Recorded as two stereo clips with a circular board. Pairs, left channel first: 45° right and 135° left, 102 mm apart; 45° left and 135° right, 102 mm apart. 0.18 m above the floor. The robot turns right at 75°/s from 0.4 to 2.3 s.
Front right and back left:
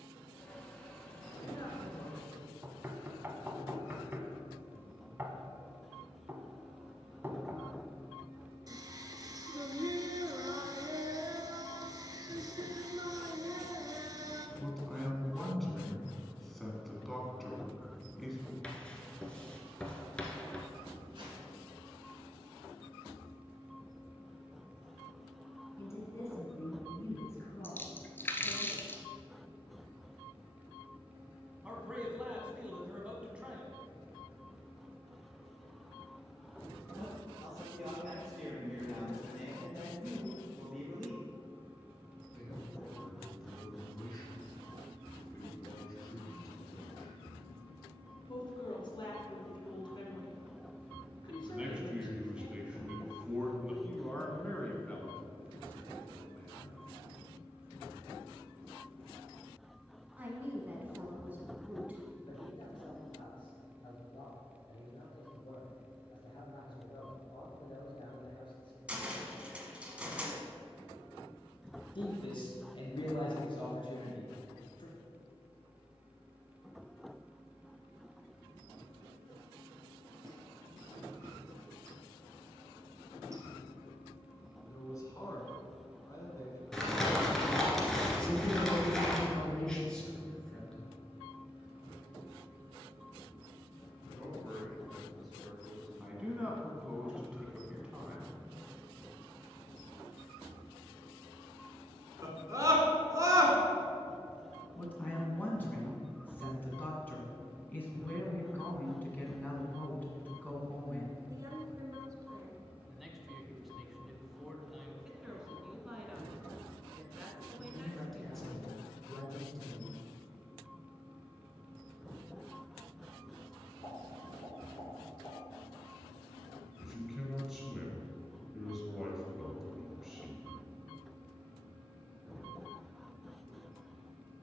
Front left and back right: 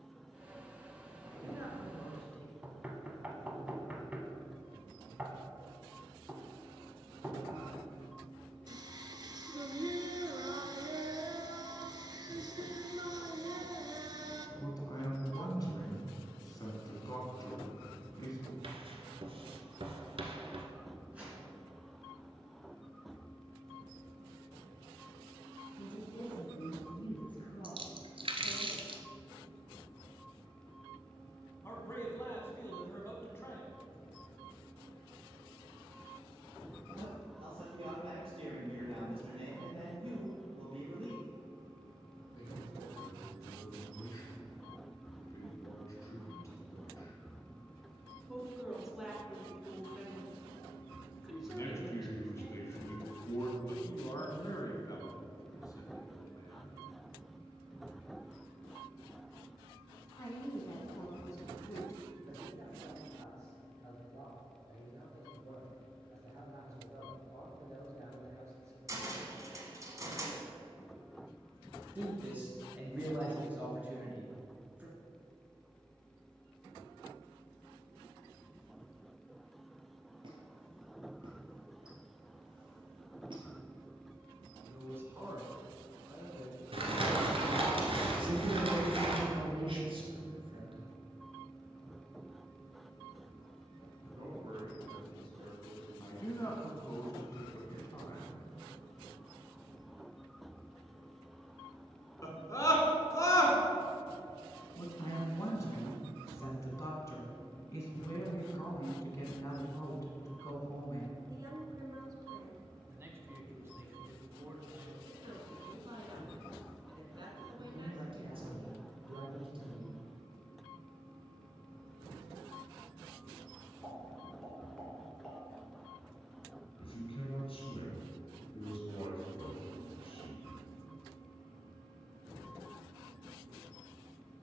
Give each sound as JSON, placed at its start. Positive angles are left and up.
{"t": 1.2, "sound": "a man speaking", "azimuth_deg": -110, "distance_m": 2.5}
{"t": 2.6, "sound": "knocking", "azimuth_deg": 170, "distance_m": 0.8}
{"t": 8.7, "sound": "singing", "azimuth_deg": -175, "distance_m": 0.7}
{"t": 14.6, "sound": "a man speaking", "azimuth_deg": 45, "distance_m": 1.8}
{"t": 18.6, "sound": "writing", "azimuth_deg": -125, "distance_m": 0.9}
{"t": 21.1, "sound": "a whoosh", "azimuth_deg": 150, "distance_m": 2.5}
{"t": 25.8, "sound": "a woman speaking", "azimuth_deg": 15, "distance_m": 3.0}
{"t": 27.6, "sound": "a splash", "azimuth_deg": -115, "distance_m": 0.7}
{"t": 31.6, "sound": "a man speaking", "azimuth_deg": 70, "distance_m": 1.6}
{"t": 37.0, "sound": "a man speaking", "azimuth_deg": -155, "distance_m": 2.5}
{"t": 42.3, "sound": "a man speaking", "azimuth_deg": -5, "distance_m": 2.5}
{"t": 48.3, "sound": "a woman speaking", "azimuth_deg": -50, "distance_m": 2.0}
{"t": 51.4, "sound": "a man speaking", "azimuth_deg": 65, "distance_m": 1.6}
{"t": 53.8, "sound": "a man speaking", "azimuth_deg": 20, "distance_m": 1.4}
{"t": 60.2, "sound": "a woman speaking", "azimuth_deg": 70, "distance_m": 1.2}
{"t": 62.3, "sound": "a man speaking", "azimuth_deg": -75, "distance_m": 3.0}
{"t": 68.9, "sound": "a cupboard door", "azimuth_deg": -155, "distance_m": 1.3}
{"t": 72.0, "sound": "a man speaking", "azimuth_deg": -65, "distance_m": 2.5}
{"t": 80.2, "sound": "a squeak", "azimuth_deg": -170, "distance_m": 1.9}
{"t": 84.7, "sound": "a man speaking", "azimuth_deg": -80, "distance_m": 1.8}
{"t": 86.7, "sound": "crumpling", "azimuth_deg": -130, "distance_m": 1.6}
{"t": 88.2, "sound": "a man speaking", "azimuth_deg": -125, "distance_m": 2.5}
{"t": 94.2, "sound": "a man speaking", "azimuth_deg": -135, "distance_m": 2.5}
{"t": 96.0, "sound": "a man speaking", "azimuth_deg": 60, "distance_m": 1.4}
{"t": 102.2, "sound": "a scream", "azimuth_deg": 90, "distance_m": 1.8}
{"t": 104.8, "sound": "a man speaking", "azimuth_deg": 15, "distance_m": 1.7}
{"t": 111.3, "sound": "a woman speaking", "azimuth_deg": -175, "distance_m": 1.7}
{"t": 112.9, "sound": "a man speaking", "azimuth_deg": -140, "distance_m": 1.1}
{"t": 115.0, "sound": "a woman speaking", "azimuth_deg": -145, "distance_m": 1.5}
{"t": 117.5, "sound": "a man speaking", "azimuth_deg": -135, "distance_m": 2.5}
{"t": 123.8, "sound": "a pop", "azimuth_deg": -35, "distance_m": 2.0}
{"t": 126.8, "sound": "a man speaking", "azimuth_deg": 45, "distance_m": 1.9}